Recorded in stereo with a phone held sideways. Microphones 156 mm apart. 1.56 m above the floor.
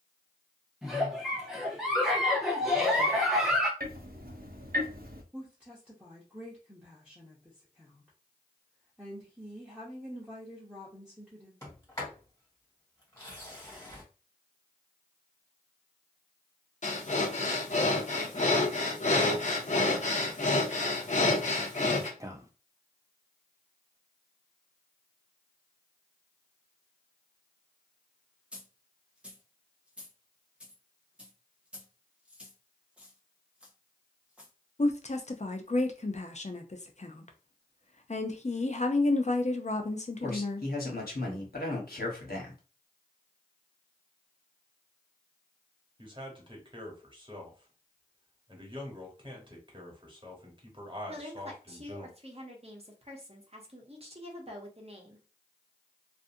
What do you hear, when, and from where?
0.8 s a giggle: 5° right (ahead or behind), 0.8 m
3.8 s ticking: 75° right (ahead or behind), 0.6 m
5.3 s a woman speaking: 10° right (ahead or behind), 0.7 m
11.6 s a sliding door: 20° left (ahead or behind), 1.6 m
16.8 s breathing: 50° left (ahead or behind), 0.7 m
22.2 s a man speaking: 20° right (ahead or behind), 0.6 m
28.5 s a dropped coin: 10° right (ahead or behind), 0.9 m
34.8 s a woman speaking: 45° left (ahead or behind), 0.5 m
40.2 s a man speaking: 75° left (ahead or behind), 1.1 m
46.0 s a man speaking: 30° right (ahead or behind), 1.1 m
51.1 s a woman speaking: 40° right (ahead or behind), 0.7 m